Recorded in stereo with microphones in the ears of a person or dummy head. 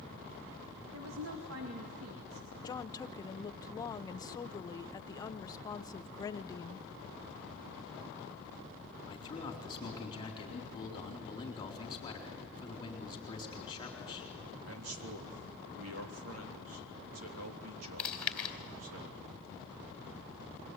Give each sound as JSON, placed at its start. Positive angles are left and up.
{"t": 0.9, "sound": "a woman speaking", "side_deg": -85, "distance_m": 2.0}
{"t": 2.6, "sound": "a woman speaking", "side_deg": 20, "distance_m": 0.6}
{"t": 9.1, "sound": "a man speaking", "side_deg": 25, "distance_m": 4.0}
{"t": 14.7, "sound": "a man speaking", "side_deg": -80, "distance_m": 3.5}
{"t": 18.0, "sound": "chewing", "side_deg": 5, "distance_m": 3.0}